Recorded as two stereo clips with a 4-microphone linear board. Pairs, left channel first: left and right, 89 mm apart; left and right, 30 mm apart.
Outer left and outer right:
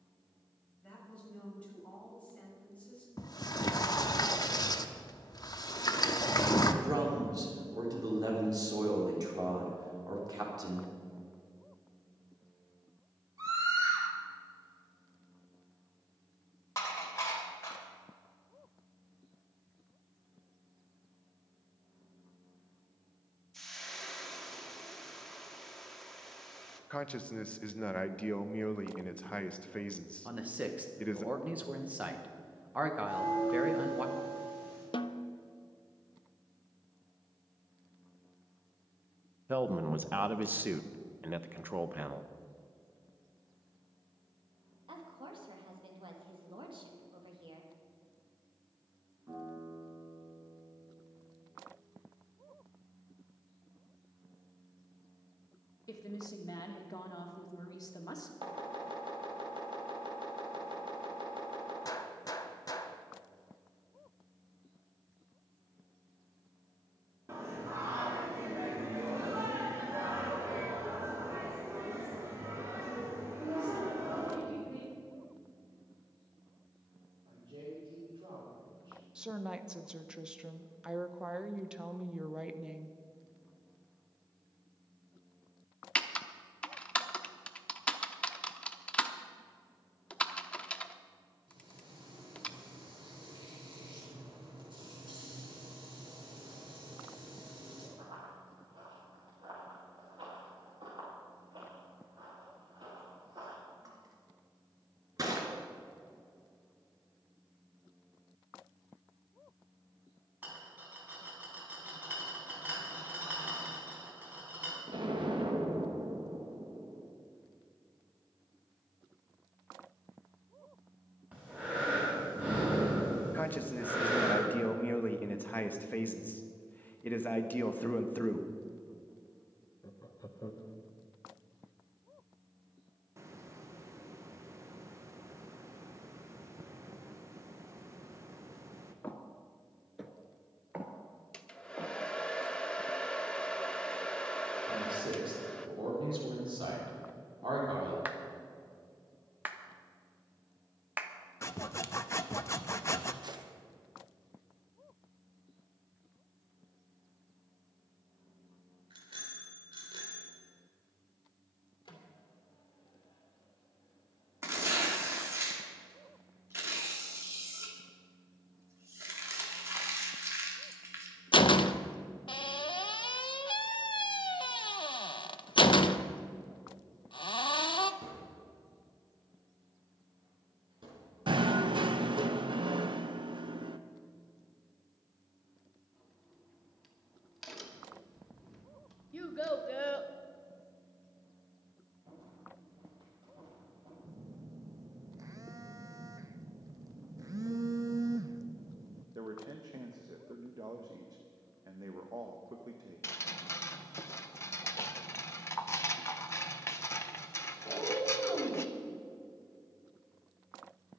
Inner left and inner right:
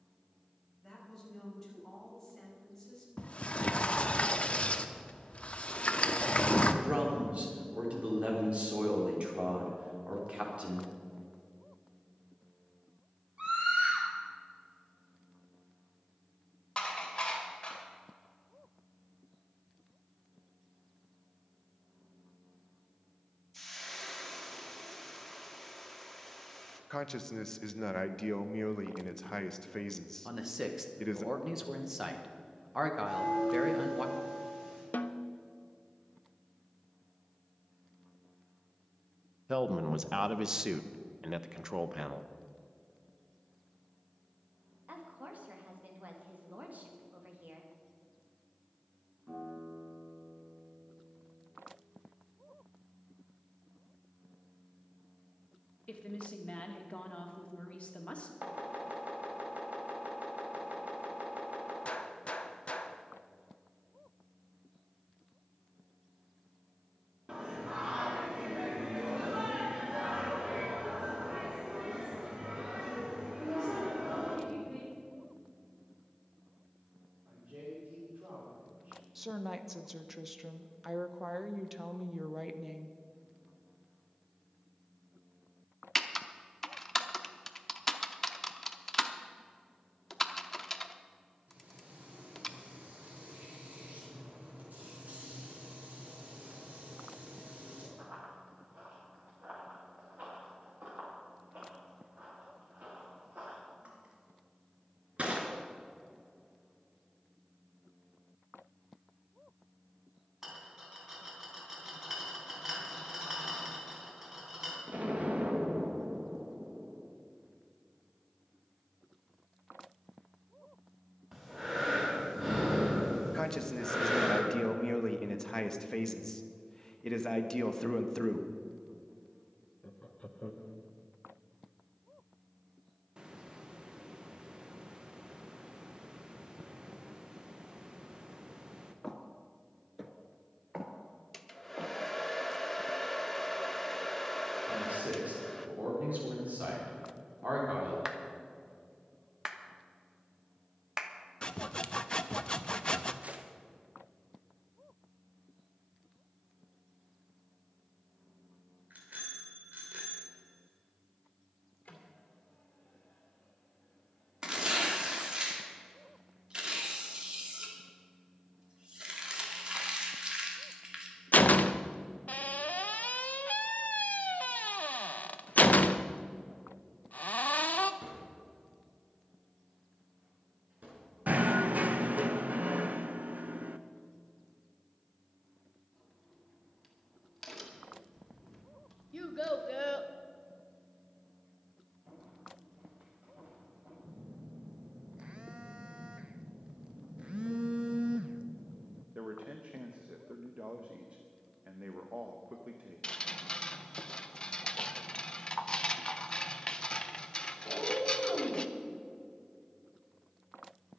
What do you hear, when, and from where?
0.8 s a woman speaking: 15° left (ahead or behind), 5 m
3.2 s a sliding door: 50° left (ahead or behind), 0.8 m
6.8 s a man speaking: 50° right (ahead or behind), 3.5 m
13.4 s a scream: 40° right (ahead or behind), 6 m
16.8 s dishes clattering: 35° left (ahead or behind), 3 m
23.5 s frying: 5° left (ahead or behind), 1.4 m
26.9 s a man speaking: 15° left (ahead or behind), 0.8 m
30.2 s a man speaking: 20° right (ahead or behind), 1.1 m
33.1 s a bell: 20° right (ahead or behind), 5 m
34.9 s a snare drum: 75° left (ahead or behind), 0.5 m
39.5 s a man speaking: 20° right (ahead or behind), 0.7 m
44.9 s a woman speaking: 75° right (ahead or behind), 2 m
49.3 s a guitar: 35° right (ahead or behind), 4.5 m
55.9 s a woman speaking: 45° left (ahead or behind), 1.8 m
58.4 s chopping: 75° right (ahead or behind), 3 m
61.9 s a gunshot: 45° left (ahead or behind), 0.9 m
67.3 s singing: 35° right (ahead or behind), 2.5 m
73.4 s a woman speaking: 20° left (ahead or behind), 5 m
77.2 s a man speaking: 75° right (ahead or behind), 3.5 m
79.2 s a woman speaking: 10° right (ahead or behind), 0.9 m
86.0 s typing on a keyboard: 15° left (ahead or behind), 0.7 m
91.5 s frying: 65° right (ahead or behind), 5 m
98.0 s running footsteps: 70° right (ahead or behind), 6.5 m; by 103.7 s 55° right (ahead or behind), 9 m
103.8 s crushing: 45° right (ahead or behind), 2.5 m
110.4 s a rattle: 20° right (ahead or behind), 3.5 m
114.9 s an explosion: 70° right (ahead or behind), 1.6 m
121.3 s breathing: 20° right (ahead or behind), 6 m
123.3 s a man speaking: 25° left (ahead or behind), 1.2 m
129.8 s laughter: 40° left (ahead or behind), 1.0 m
133.2 s a hiss: 35° right (ahead or behind), 1.1 m
139.0 s footsteps: 20° left (ahead or behind), 1.1 m; by 141.9 s 25° right (ahead or behind), 2 m
141.3 s a hair dryer: 10° left (ahead or behind), 0.7 m
144.7 s a man speaking: 70° right (ahead or behind), 3.5 m
148.1 s a clap: 20° right (ahead or behind), 1.0 m
151.4 s sawing: 35° left (ahead or behind), 0.6 m
153.2 s a gunshot: 55° right (ahead or behind), 1.0 m
158.9 s a bicycle bell: 75° right (ahead or behind), 3 m
161.8 s a microwave: 60° left (ahead or behind), 2.5 m
164.4 s tearing paper: 30° right (ahead or behind), 2 m
171.3 s a door slam: 75° left (ahead or behind), 0.5 m
178.0 s a thud: 70° right (ahead or behind), 4.5 m
181.3 s knocking: 70° right (ahead or behind), 0.6 m
185.9 s a crack: centre (ahead or behind), 1.9 m
189.1 s a child speaking: 15° left (ahead or behind), 1.2 m
192.1 s a rattle: 75° right (ahead or behind), 6 m
194.0 s a phone buzzing: 40° right (ahead or behind), 0.5 m
199.2 s a man speaking: 45° right (ahead or behind), 0.9 m
203.0 s dripping: 30° left (ahead or behind), 0.7 m
207.7 s a cat meowing: centre (ahead or behind), 3 m